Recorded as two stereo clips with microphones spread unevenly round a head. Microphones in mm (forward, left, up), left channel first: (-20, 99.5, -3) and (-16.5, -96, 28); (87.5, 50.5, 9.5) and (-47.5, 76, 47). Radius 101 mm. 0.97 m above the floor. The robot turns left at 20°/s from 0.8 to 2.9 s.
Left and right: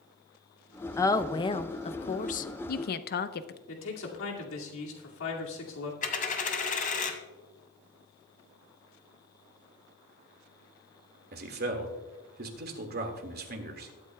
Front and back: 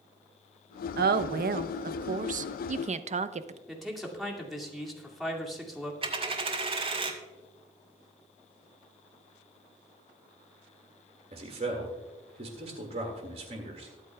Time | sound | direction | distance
1.0 | a woman speaking | 165° left | 0.7 m
3.7 | a man speaking | 75° left | 2.5 m
6.0 | a dropped coin | 140° left | 1.3 m
11.3 | a man speaking | 130° right | 1.8 m